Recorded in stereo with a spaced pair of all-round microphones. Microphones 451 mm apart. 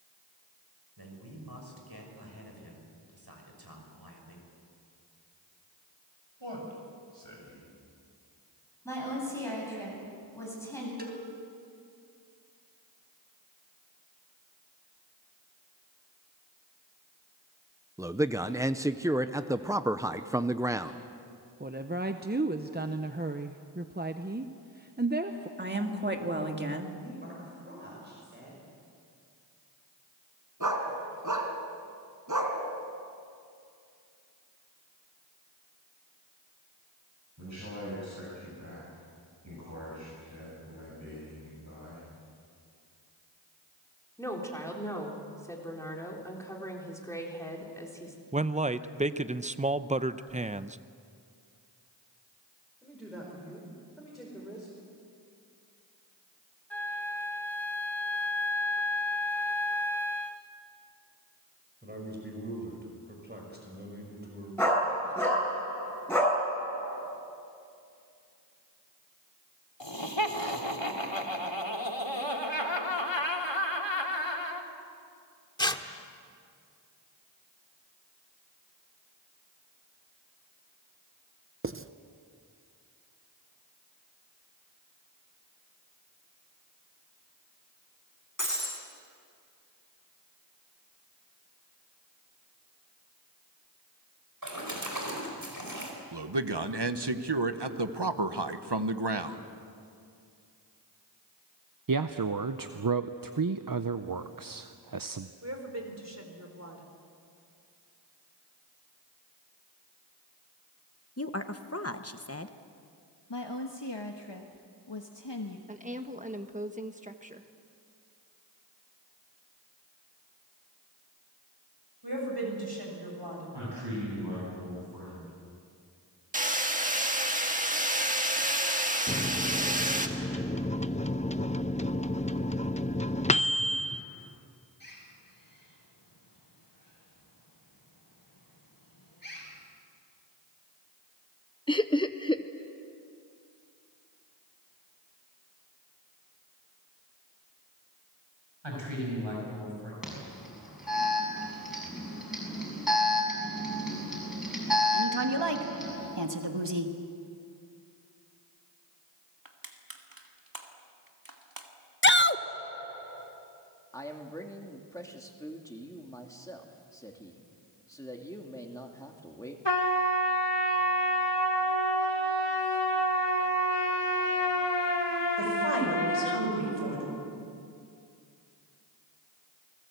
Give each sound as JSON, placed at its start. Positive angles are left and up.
{"t": 1.0, "sound": "a man speaking", "side_deg": -55, "distance_m": 6.0}
{"t": 6.4, "sound": "a man speaking", "side_deg": -85, "distance_m": 8.0}
{"t": 8.8, "sound": "a woman speaking", "side_deg": 5, "distance_m": 9.0}
{"t": 11.0, "sound": "a cowbell", "side_deg": -20, "distance_m": 3.5}
{"t": 18.0, "sound": "a man speaking", "side_deg": -5, "distance_m": 0.6}
{"t": 21.6, "sound": "a woman speaking", "side_deg": -20, "distance_m": 0.8}
{"t": 25.6, "sound": "a woman speaking", "side_deg": -25, "distance_m": 2.0}
{"t": 27.0, "sound": "a woman speaking", "side_deg": -25, "distance_m": 6.5}
{"t": 30.6, "sound": "a dog barking", "side_deg": -45, "distance_m": 3.0}
{"t": 37.4, "sound": "a man speaking", "side_deg": -40, "distance_m": 8.5}
{"t": 44.2, "sound": "a woman speaking", "side_deg": 5, "distance_m": 4.0}
{"t": 48.3, "sound": "a man speaking", "side_deg": -15, "distance_m": 0.5}
{"t": 52.8, "sound": "a man speaking", "side_deg": 0, "distance_m": 5.0}
{"t": 56.7, "sound": "a flute", "side_deg": 5, "distance_m": 1.3}
{"t": 61.8, "sound": "a man speaking", "side_deg": -20, "distance_m": 5.5}
{"t": 64.6, "sound": "a dog barking", "side_deg": 5, "distance_m": 8.5}
{"t": 69.8, "sound": "laughter", "side_deg": 80, "distance_m": 3.0}
{"t": 75.6, "sound": "tearing paper", "side_deg": 10, "distance_m": 1.0}
{"t": 81.6, "sound": "writing", "side_deg": -30, "distance_m": 0.7}
{"t": 88.4, "sound": "breaking glass", "side_deg": 45, "distance_m": 5.5}
{"t": 94.4, "sound": "a splash", "side_deg": -50, "distance_m": 5.0}
{"t": 96.1, "sound": "a man speaking", "side_deg": -65, "distance_m": 1.2}
{"t": 101.9, "sound": "a man speaking", "side_deg": -50, "distance_m": 0.6}
{"t": 105.4, "sound": "a woman speaking", "side_deg": -35, "distance_m": 4.0}
{"t": 111.2, "sound": "a woman speaking", "side_deg": 35, "distance_m": 1.1}
{"t": 113.3, "sound": "a woman speaking", "side_deg": 70, "distance_m": 1.3}
{"t": 115.7, "sound": "a woman speaking", "side_deg": -15, "distance_m": 1.3}
{"t": 122.0, "sound": "a woman speaking", "side_deg": -60, "distance_m": 7.5}
{"t": 123.5, "sound": "a man speaking", "side_deg": -70, "distance_m": 9.5}
{"t": 126.3, "sound": "hammering", "side_deg": -20, "distance_m": 1.5}
{"t": 129.1, "sound": "a microwave", "side_deg": 15, "distance_m": 0.5}
{"t": 134.8, "sound": "a bird", "side_deg": 50, "distance_m": 5.5}
{"t": 141.7, "sound": "laughter", "side_deg": 10, "distance_m": 0.6}
{"t": 148.6, "sound": "a man speaking", "side_deg": -85, "distance_m": 5.5}
{"t": 150.0, "sound": "an alarm", "side_deg": 0, "distance_m": 7.0}
{"t": 154.9, "sound": "a woman speaking", "side_deg": -70, "distance_m": 1.4}
{"t": 159.4, "sound": "crushing", "side_deg": -50, "distance_m": 2.0}
{"t": 162.0, "sound": "a shout", "side_deg": 25, "distance_m": 0.9}
{"t": 163.9, "sound": "a man speaking", "side_deg": 5, "distance_m": 2.5}
{"t": 169.7, "sound": "a trumpet", "side_deg": 75, "distance_m": 3.5}
{"t": 175.4, "sound": "a woman speaking", "side_deg": -75, "distance_m": 6.0}